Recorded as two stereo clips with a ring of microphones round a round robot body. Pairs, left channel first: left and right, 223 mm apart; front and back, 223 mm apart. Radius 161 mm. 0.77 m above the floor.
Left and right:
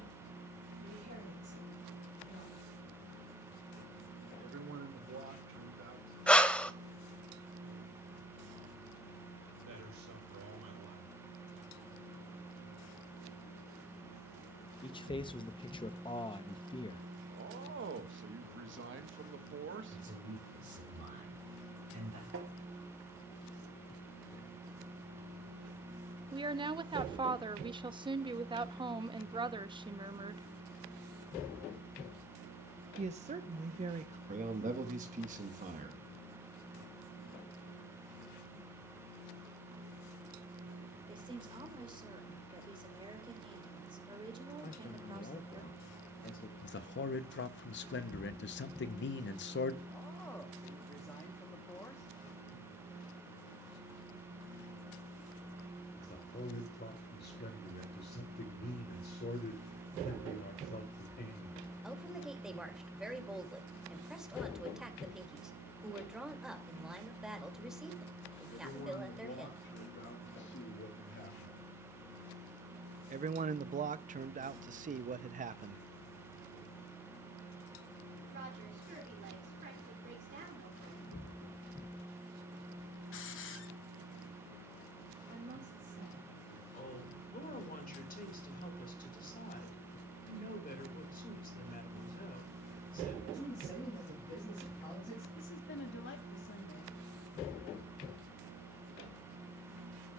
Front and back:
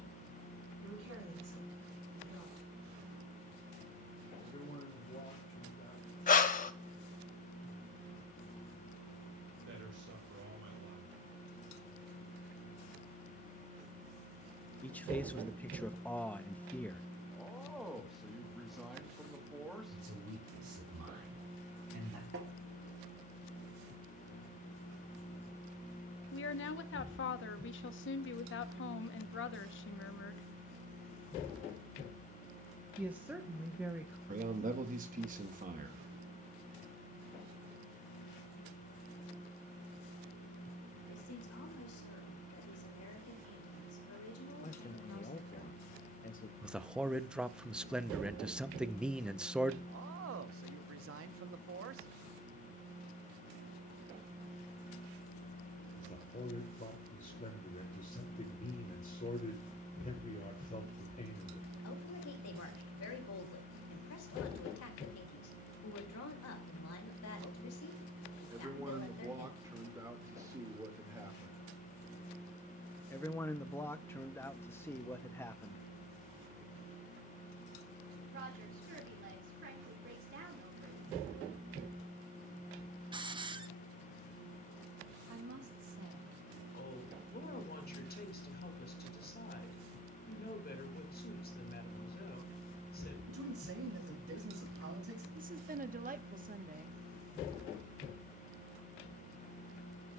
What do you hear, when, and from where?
0.8 s a woman speaking: 150° right, 7.5 m
4.4 s a man speaking: 70° right, 2 m
6.3 s breathing: 10° left, 0.6 m
9.7 s a man speaking: 130° right, 3.5 m
14.8 s a man speaking: 75° left, 0.6 m
17.3 s a man speaking: 90° right, 1.0 m
19.9 s a man speaking: 140° right, 6 m
22.3 s tapping: 135° right, 0.9 m
26.3 s a woman speaking: 20° right, 0.8 m
33.0 s a woman speaking: 105° right, 0.6 m
34.3 s a man speaking: 135° right, 1.0 m
41.1 s a woman speaking: 20° right, 3 m
44.6 s a man speaking: 45° left, 0.8 m
46.6 s a man speaking: 95° left, 0.7 m
49.9 s a man speaking: 170° left, 0.9 m
56.0 s a man speaking: 50° left, 2 m
61.8 s a woman speaking: 5° right, 2.5 m
68.5 s a man speaking: 110° left, 1.7 m
73.1 s a man speaking: 75° right, 0.5 m
78.3 s a woman speaking: 140° right, 2.5 m
83.1 s a hiss: 110° left, 0.8 m
85.3 s a woman speaking: 150° right, 1.7 m
86.7 s a woman speaking: 40° left, 4 m
93.3 s a man speaking: 165° left, 5.5 m
95.3 s a woman speaking: 130° left, 1.1 m